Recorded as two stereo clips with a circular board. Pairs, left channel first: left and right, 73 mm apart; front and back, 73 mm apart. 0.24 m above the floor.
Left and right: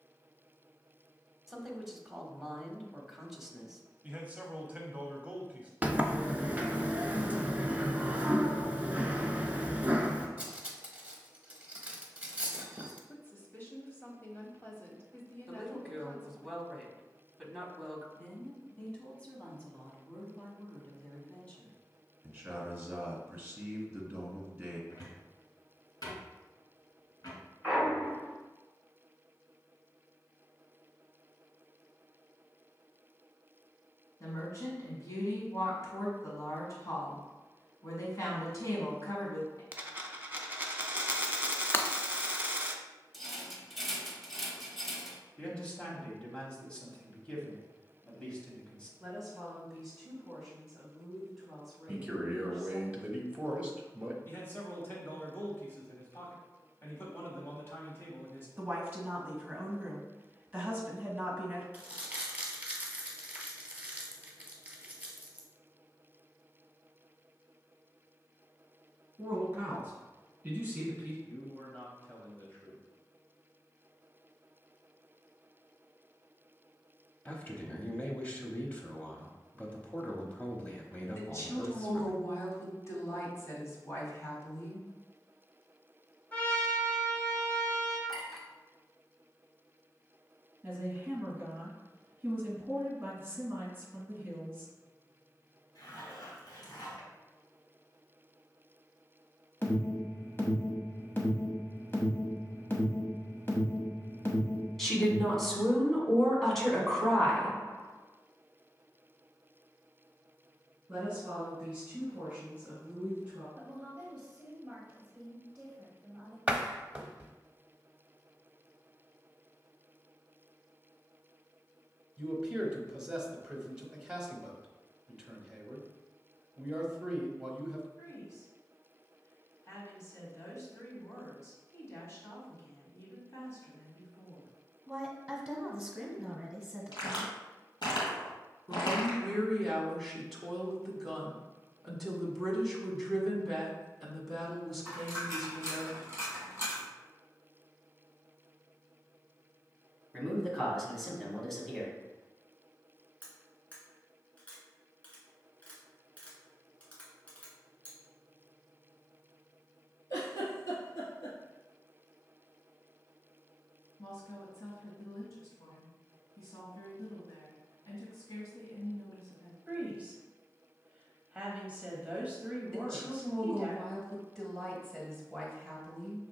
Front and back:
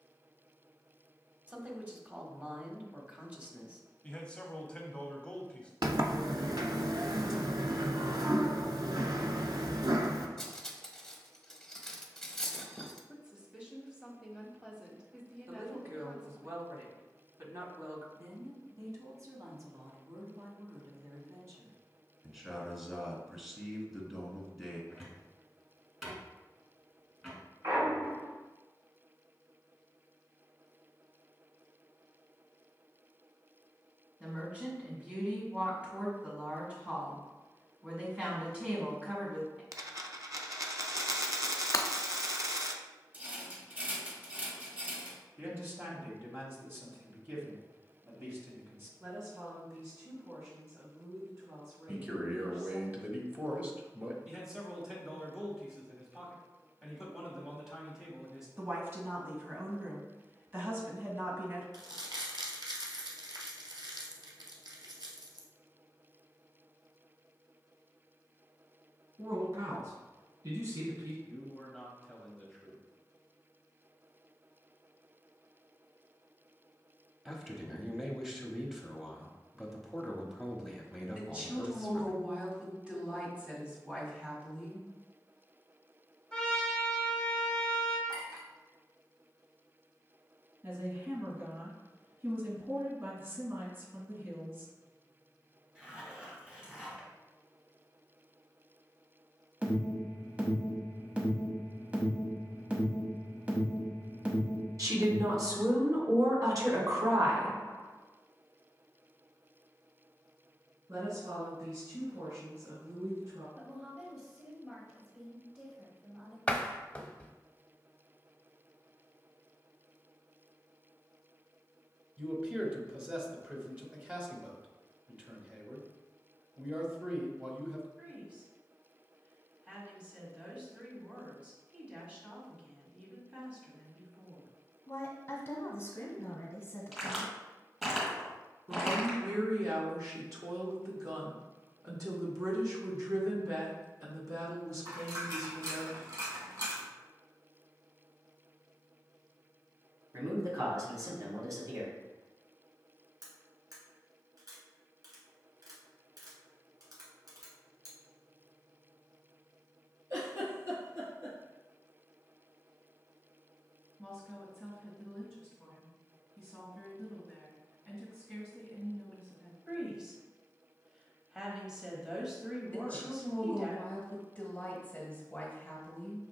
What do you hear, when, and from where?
1.5 s a man speaking: 170° right, 0.9 m
4.0 s a man speaking: 55° right, 1.0 m
5.8 s a sliding door: 155° right, 0.6 m
10.4 s cutlery clinking: 75° right, 0.8 m
13.1 s a woman speaking: 115° left, 1.2 m
15.5 s a woman speaking: straight behind, 1.2 m
18.1 s a woman speaking: 160° left, 1.5 m
22.2 s a man speaking: 100° right, 1.3 m
24.9 s a cupboard door: 90° left, 1.5 m
27.6 s a clunk: 170° right, 2 m
34.2 s a woman speaking: 110° left, 2.0 m
39.7 s a dropped coin: 150° right, 0.5 m
41.7 s breaking glass: 35° left, 0.7 m
43.1 s a rattle: 175° left, 0.9 m
45.4 s a man speaking: 155° left, 1.6 m
49.0 s a woman speaking: 175° right, 1.7 m
51.9 s a man speaking: 145° right, 1.1 m
54.2 s a man speaking: 100° left, 1.3 m
58.6 s a woman speaking: 150° right, 1.8 m
61.7 s crumpling: 160° right, 1.0 m
69.2 s a man speaking: 150° right, 2.0 m
71.2 s a man speaking: 90° left, 1.1 m
77.2 s a man speaking: 100° left, 1.0 m
81.2 s a woman speaking: 110° left, 1.7 m
86.3 s a trumpet: 65° left, 1.3 m
88.1 s a clink: straight behind, 1.4 m
90.6 s a woman speaking: 145° right, 2 m
95.8 s a zipper: 105° left, 1.9 m
99.6 s an alarm: 125° left, 1.3 m
104.8 s a woman speaking: 175° left, 1.8 m
110.9 s a woman speaking: 160° right, 1.9 m
113.5 s a woman speaking: 140° right, 1.2 m
116.5 s a door slam: 45° right, 0.7 m
122.2 s a man speaking: 145° right, 1.1 m
128.0 s a woman speaking: 115° left, 2.0 m
134.9 s a woman speaking: 10° right, 1.3 m
136.9 s a crack: 95° left, 1.8 m
138.7 s a woman speaking: straight behind, 1.6 m
144.8 s a dropped coin: 150° right, 2.0 m
150.1 s a man speaking: 175° left, 1.5 m
153.2 s cutlery clinking: 160° left, 1.6 m
160.1 s a giggle: 135° left, 2 m
164.0 s a woman speaking: 95° left, 2 m
169.7 s a woman speaking: 120° right, 1.1 m
172.7 s a woman speaking: 25° left, 1.5 m